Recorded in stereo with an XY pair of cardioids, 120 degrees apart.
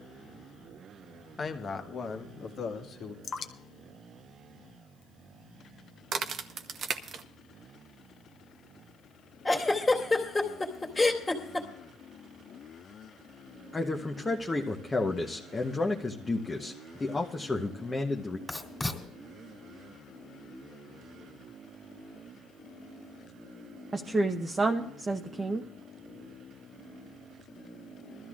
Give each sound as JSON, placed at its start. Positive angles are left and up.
{"t": 1.4, "sound": "a man speaking", "azimuth_deg": 30, "distance_m": 1.3}
{"t": 3.2, "sound": "dripping", "azimuth_deg": 45, "distance_m": 0.8}
{"t": 6.1, "sound": "a crack", "azimuth_deg": -50, "distance_m": 1.0}
{"t": 9.4, "sound": "a giggle", "azimuth_deg": 15, "distance_m": 2.5}
{"t": 13.7, "sound": "a man speaking", "azimuth_deg": 20, "distance_m": 0.9}
{"t": 18.5, "sound": "writing", "azimuth_deg": 10, "distance_m": 2.5}
{"t": 23.9, "sound": "a woman speaking", "azimuth_deg": -25, "distance_m": 0.9}